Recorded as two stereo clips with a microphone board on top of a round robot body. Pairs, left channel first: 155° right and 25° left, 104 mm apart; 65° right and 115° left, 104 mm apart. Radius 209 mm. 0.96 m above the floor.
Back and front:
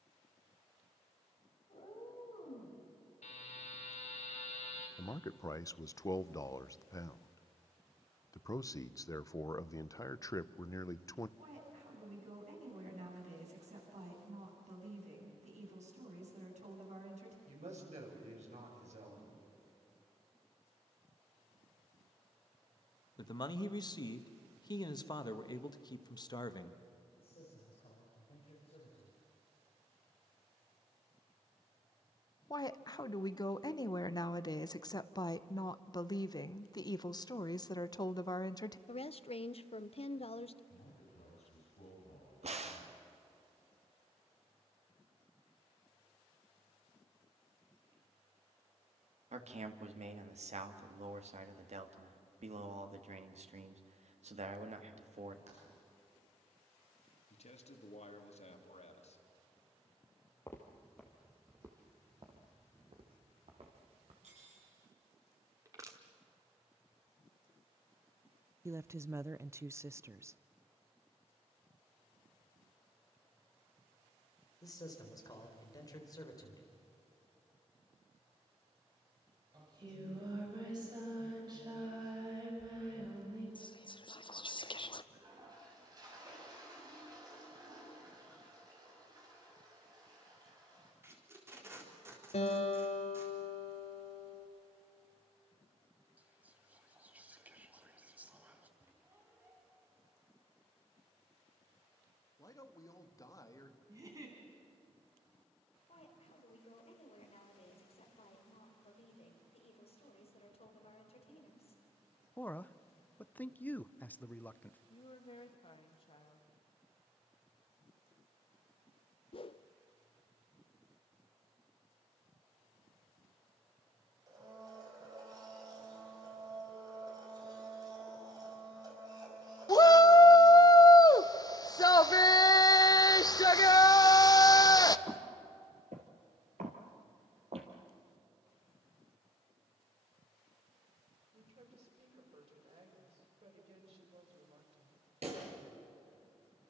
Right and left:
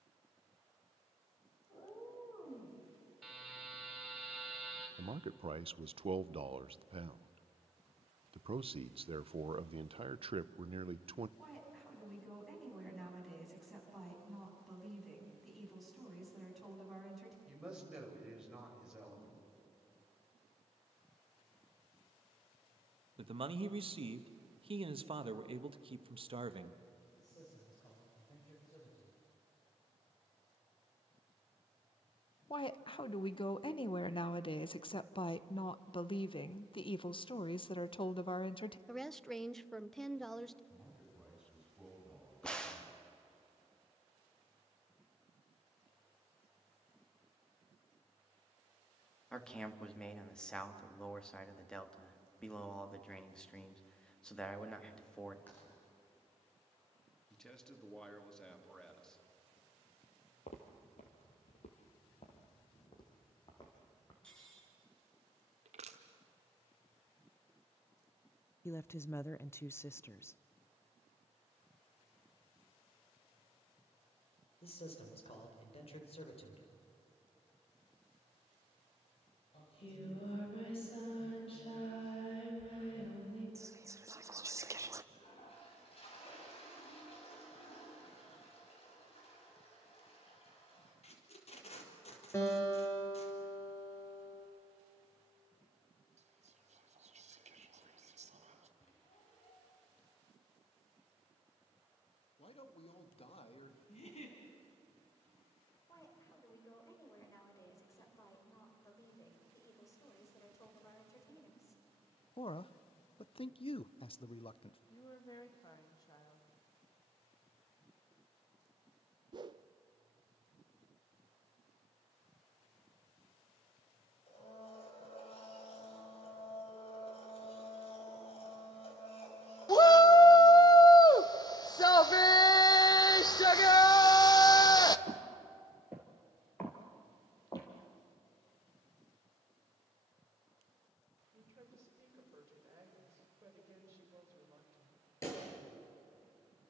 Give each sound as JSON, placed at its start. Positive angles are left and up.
{"t": 1.7, "sound": "a cat meowing", "azimuth_deg": -120, "distance_m": 5.0}
{"t": 3.2, "sound": "a buzzer", "azimuth_deg": -155, "distance_m": 6.0}
{"t": 5.0, "sound": "a man speaking", "azimuth_deg": 145, "distance_m": 0.8}
{"t": 11.4, "sound": "a woman speaking", "azimuth_deg": 20, "distance_m": 8.5}
{"t": 17.5, "sound": "a woman speaking", "azimuth_deg": 30, "distance_m": 7.0}
{"t": 23.2, "sound": "a man speaking", "azimuth_deg": 150, "distance_m": 1.4}
{"t": 27.2, "sound": "a man speaking", "azimuth_deg": -125, "distance_m": 5.5}
{"t": 32.5, "sound": "a woman speaking", "azimuth_deg": -105, "distance_m": 1.0}
{"t": 38.9, "sound": "a woman speaking", "azimuth_deg": -155, "distance_m": 1.1}
{"t": 40.7, "sound": "a man speaking", "azimuth_deg": -160, "distance_m": 5.5}
{"t": 42.4, "sound": "a crack", "azimuth_deg": 15, "distance_m": 2.5}
{"t": 49.3, "sound": "a man speaking", "azimuth_deg": 15, "distance_m": 2.0}
{"t": 55.5, "sound": "writing", "azimuth_deg": 10, "distance_m": 8.5}
{"t": 57.3, "sound": "a man speaking", "azimuth_deg": -150, "distance_m": 3.0}
{"t": 60.5, "sound": "footsteps", "azimuth_deg": -90, "distance_m": 1.7}
{"t": 64.2, "sound": "cutlery clinking", "azimuth_deg": 15, "distance_m": 9.5}
{"t": 65.7, "sound": "crushing", "azimuth_deg": 85, "distance_m": 1.0}
{"t": 68.7, "sound": "a woman speaking", "azimuth_deg": -20, "distance_m": 0.6}
{"t": 74.6, "sound": "a man speaking", "azimuth_deg": -100, "distance_m": 4.5}
{"t": 79.5, "sound": "singing", "azimuth_deg": -30, "distance_m": 7.0}
{"t": 83.5, "sound": "whispering", "azimuth_deg": 170, "distance_m": 1.3}
{"t": 85.1, "sound": "a toilet flushing", "azimuth_deg": -35, "distance_m": 7.0}
{"t": 91.0, "sound": "tape being pulled", "azimuth_deg": -45, "distance_m": 4.0}
{"t": 92.3, "sound": "a guitar", "azimuth_deg": -135, "distance_m": 3.0}
{"t": 96.2, "sound": "whispering", "azimuth_deg": 100, "distance_m": 3.0}
{"t": 98.8, "sound": "a squeak", "azimuth_deg": -50, "distance_m": 5.0}
{"t": 102.4, "sound": "a man speaking", "azimuth_deg": -100, "distance_m": 1.9}
{"t": 103.9, "sound": "a giggle", "azimuth_deg": -40, "distance_m": 3.5}
{"t": 105.9, "sound": "a woman speaking", "azimuth_deg": -130, "distance_m": 4.5}
{"t": 112.4, "sound": "a man speaking", "azimuth_deg": -85, "distance_m": 0.8}
{"t": 114.9, "sound": "a woman speaking", "azimuth_deg": -120, "distance_m": 1.5}
{"t": 119.3, "sound": "a whoosh", "azimuth_deg": 165, "distance_m": 0.5}
{"t": 124.3, "sound": "a blender", "azimuth_deg": -35, "distance_m": 6.0}
{"t": 129.7, "sound": "a shout", "azimuth_deg": -110, "distance_m": 1.3}
{"t": 135.1, "sound": "footsteps", "azimuth_deg": 85, "distance_m": 1.1}
{"t": 141.3, "sound": "a woman speaking", "azimuth_deg": 50, "distance_m": 6.0}
{"t": 145.2, "sound": "a pop", "azimuth_deg": 0, "distance_m": 6.5}